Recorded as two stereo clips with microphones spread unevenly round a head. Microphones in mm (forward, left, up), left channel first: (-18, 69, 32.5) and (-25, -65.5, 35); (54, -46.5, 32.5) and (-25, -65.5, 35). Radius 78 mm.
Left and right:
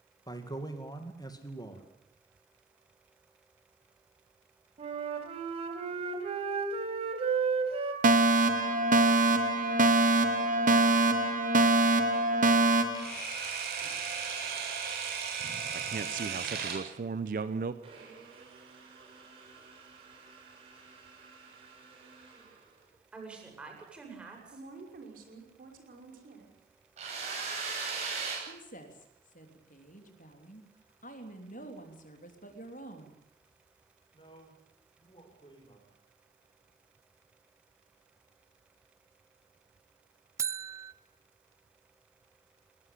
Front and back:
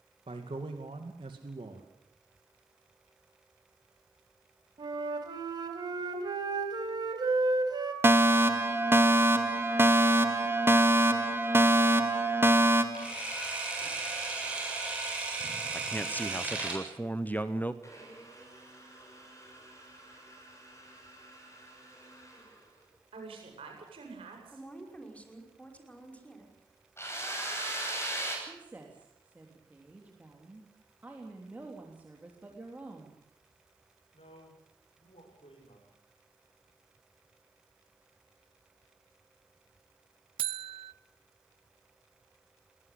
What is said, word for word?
by going on as you are. I can't see how such a reformed young noble... I wish that I could trim hats. For more information or to volunteer. Princess, said the page, bowing, I am in no one's service but your own. No, you won't believe her.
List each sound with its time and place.
0.3 s a man speaking: 150° left, 2.5 m
4.8 s a flute: 140° right, 3.5 m
8.0 s a fire alarm: 105° right, 2 m
12.9 s a camera shutter: 90° right, 8 m
15.7 s a man speaking: 55° right, 0.9 m
17.8 s a blender: 35° right, 8.5 m
23.1 s a woman speaking: 175° right, 8 m
24.5 s a woman speaking: 60° right, 5.5 m
27.0 s a drill: 45° right, 10 m
28.5 s a woman speaking: 115° left, 3.5 m
34.1 s a man speaking: 25° left, 7 m
40.4 s a buzzer: 160° right, 0.6 m